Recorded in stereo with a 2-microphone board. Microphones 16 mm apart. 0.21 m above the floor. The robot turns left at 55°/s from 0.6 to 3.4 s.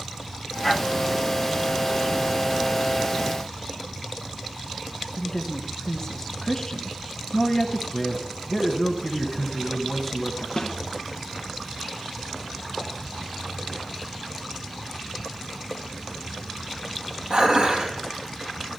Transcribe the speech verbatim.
Because my princess Christian. No, you have to quit. There is no Christian country that wants to work out.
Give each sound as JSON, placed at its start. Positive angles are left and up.
{"t": 5.2, "sound": "a woman speaking", "side_deg": 35, "distance_m": 1.3}
{"t": 7.9, "sound": "a man speaking", "side_deg": 15, "distance_m": 1.9}
{"t": 10.6, "sound": "a snare drum", "side_deg": 55, "distance_m": 2.0}
{"t": 17.3, "sound": "dishes clattering", "side_deg": -45, "distance_m": 4.5}